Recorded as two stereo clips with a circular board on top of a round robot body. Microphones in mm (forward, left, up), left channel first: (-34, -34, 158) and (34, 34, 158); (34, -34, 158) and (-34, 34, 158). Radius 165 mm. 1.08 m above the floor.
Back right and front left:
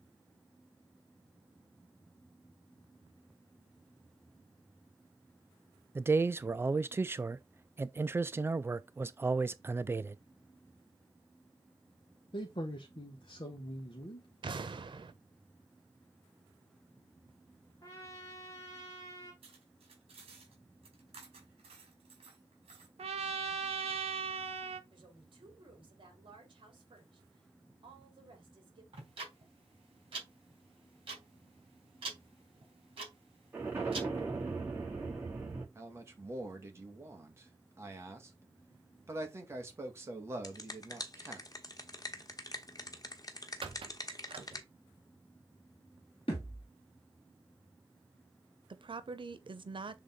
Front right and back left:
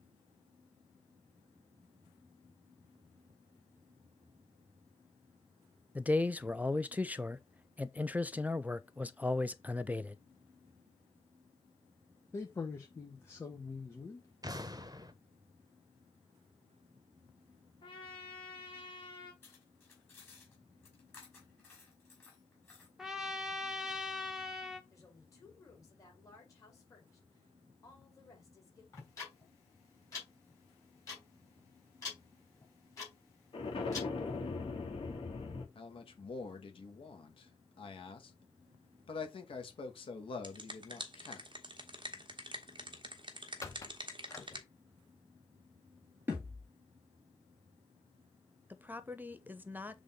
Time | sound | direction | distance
6.0 | a man speaking | 80° left | 0.5 m
12.3 | a man speaking | 110° right | 1.2 m
14.4 | an explosion | 80° left | 0.7 m
17.8 | a trumpet | 80° right | 0.8 m
19.4 | cutlery clinking | 20° left | 3 m
23.0 | a trumpet | 50° left | 0.9 m
24.9 | a woman speaking | 10° left | 3.5 m
28.9 | ticking | 10° left | 4.5 m
33.5 | an explosion | 20° right | 3.5 m
35.8 | a man speaking | 20° right | 1.8 m
40.4 | a finger snap | 170° left | 1.0 m
43.6 | a squeak | 15° left | 1.1 m
46.3 | a thud | 160° right | 1.2 m
48.7 | a woman speaking | 65° left | 1.0 m